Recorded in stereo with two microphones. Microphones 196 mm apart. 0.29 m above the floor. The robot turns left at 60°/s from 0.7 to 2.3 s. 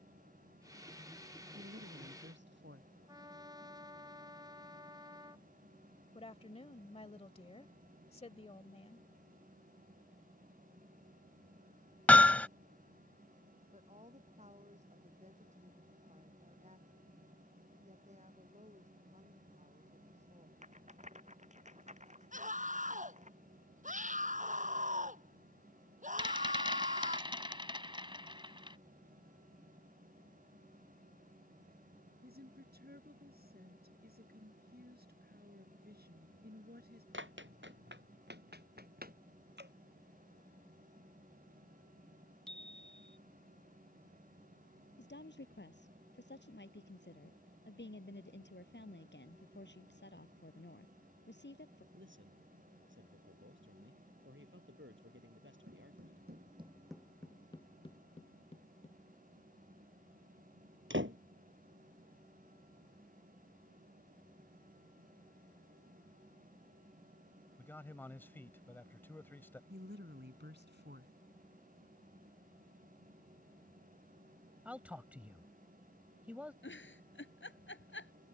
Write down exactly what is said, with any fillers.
User support. "Good afternoon, my little dear," said the old man. But all the powers of the vegetative part are active, yet they are the lowest mind powers of the soul. His imperturbable scent is a confused power of vision in what is... His daughter's request, for such it might be considered, of being admitted into her family again before she set off for the north, received it for... "Listen," said Roboto sternly, for he felt the birds were getting the best of the argument. We got him on his feet, but after two or three steps, he literally burst forth. "I'll talk to you. He was..."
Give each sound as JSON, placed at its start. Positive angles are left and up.
{"t": 1.5, "sound": "a woman speaking", "azimuth_deg": -60}
{"t": 3.1, "sound": "a trumpet", "side_deg": -20}
{"t": 6.2, "sound": "a woman speaking", "side_deg": 30}
{"t": 12.1, "sound": "hammering", "side_deg": 10}
{"t": 13.7, "sound": "a woman speaking", "side_deg": -35}
{"t": 20.6, "sound": "a rattle", "side_deg": -35}
{"t": 22.3, "sound": "a scream", "side_deg": -40}
{"t": 26.2, "sound": "a rattle", "side_deg": -25}
{"t": 32.2, "sound": "a woman speaking", "side_deg": -55}
{"t": 37.1, "sound": "running footsteps", "side_deg": -80}
{"t": 39.6, "sound": "dripping", "side_deg": -60}
{"t": 42.5, "sound": "a chime", "side_deg": 5}
{"t": 45.0, "sound": "a woman speaking", "side_deg": 65}
{"t": 51.9, "sound": "a man speaking", "side_deg": -80}
{"t": 55.7, "sound": "footsteps", "side_deg": -70}
{"t": 60.9, "sound": "a door slam", "side_deg": -80}
{"t": 67.6, "sound": "a man speaking", "side_deg": 10}
{"t": 69.7, "sound": "a woman speaking", "side_deg": -65}
{"t": 74.7, "sound": "a man speaking", "side_deg": -5}
{"t": 76.6, "sound": "a giggle", "side_deg": 80}